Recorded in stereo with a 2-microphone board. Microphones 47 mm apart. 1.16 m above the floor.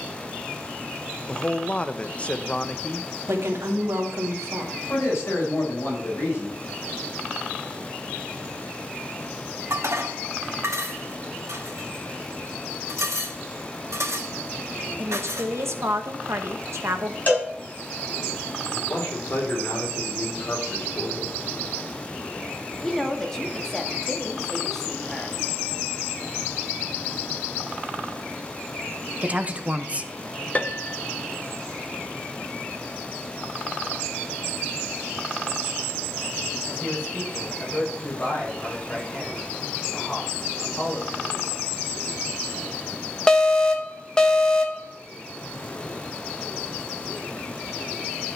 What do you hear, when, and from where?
1.3 s a man speaking: 25° left (ahead or behind), 0.6 m
3.3 s a woman speaking: 75° right (ahead or behind), 1.8 m
4.9 s a man speaking: 60° left (ahead or behind), 4.5 m
9.7 s dishes clattering: 80° right, 1.6 m
15.0 s a woman speaking: 65° right (ahead or behind), 1.1 m
17.3 s a cowbell: 35° left (ahead or behind), 4 m
18.7 s a man speaking: 60° left (ahead or behind), 4 m
22.8 s a woman speaking: 10° left (ahead or behind), 1.6 m
29.2 s a woman speaking: 25° right (ahead or behind), 0.7 m
30.6 s a piano: 30° left (ahead or behind), 0.7 m
36.6 s a man speaking: 45° left (ahead or behind), 5.5 m
43.3 s an alarm: 15° left (ahead or behind), 0.9 m